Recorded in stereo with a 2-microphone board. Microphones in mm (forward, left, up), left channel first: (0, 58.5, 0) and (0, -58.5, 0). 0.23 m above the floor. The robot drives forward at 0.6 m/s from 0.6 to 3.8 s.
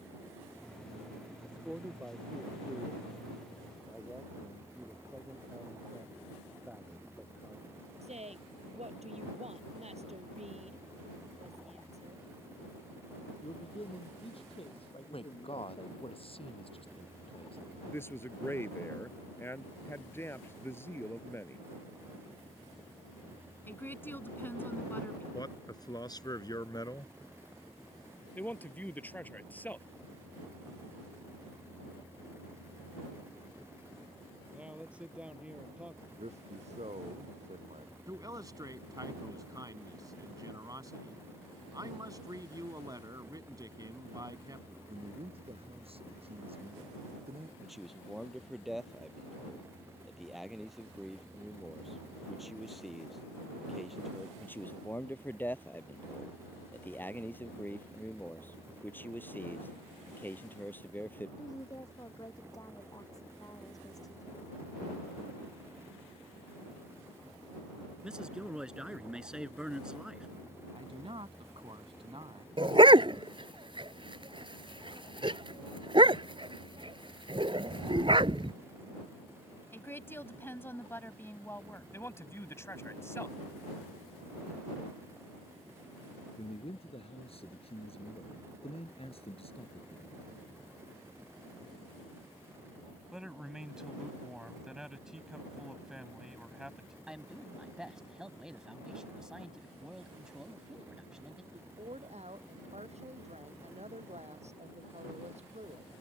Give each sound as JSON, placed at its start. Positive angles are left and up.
{"t": 1.4, "sound": "a man speaking", "side_deg": -5}
{"t": 8.0, "sound": "a woman speaking", "side_deg": -65}
{"t": 13.4, "sound": "a man speaking", "side_deg": 55}
{"t": 15.1, "sound": "a man speaking", "side_deg": 55}
{"t": 17.9, "sound": "a man speaking", "side_deg": 20}
{"t": 23.6, "sound": "a woman speaking", "side_deg": 20}
{"t": 25.3, "sound": "a man speaking", "side_deg": 35}
{"t": 28.4, "sound": "a man speaking", "side_deg": 15}
{"t": 34.5, "sound": "a man speaking", "side_deg": -10}
{"t": 36.1, "sound": "a man speaking", "side_deg": -70}
{"t": 38.1, "sound": "a man speaking", "side_deg": -30}
{"t": 44.9, "sound": "a man speaking", "side_deg": -55}
{"t": 47.6, "sound": "a man speaking", "side_deg": 0}
{"t": 54.4, "sound": "a man speaking", "side_deg": 15}
{"t": 61.4, "sound": "a woman speaking", "side_deg": 30}
{"t": 68.0, "sound": "a man speaking", "side_deg": -5}
{"t": 70.7, "sound": "a man speaking", "side_deg": -50}
{"t": 72.6, "sound": "a dog barking", "side_deg": -45}
{"t": 79.7, "sound": "a woman speaking", "side_deg": 20}
{"t": 81.9, "sound": "a man speaking", "side_deg": 25}
{"t": 86.4, "sound": "a man speaking", "side_deg": 55}
{"t": 93.1, "sound": "a man speaking", "side_deg": -5}
{"t": 97.1, "sound": "a man speaking", "side_deg": -5}
{"t": 101.5, "sound": "a woman speaking", "side_deg": -70}